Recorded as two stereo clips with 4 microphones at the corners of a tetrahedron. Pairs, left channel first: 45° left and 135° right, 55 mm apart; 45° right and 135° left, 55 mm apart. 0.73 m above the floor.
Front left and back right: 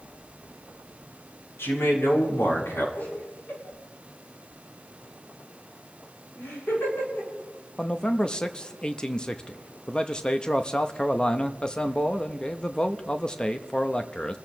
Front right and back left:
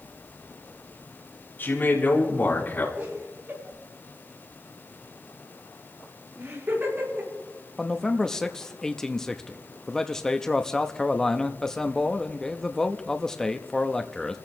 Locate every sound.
1.6 s a man speaking: 5° left, 5.5 m; by 2.9 s 10° left, 6 m
3.0 s laughter: 95° left, 8 m
7.8 s a man speaking: 15° left, 0.7 m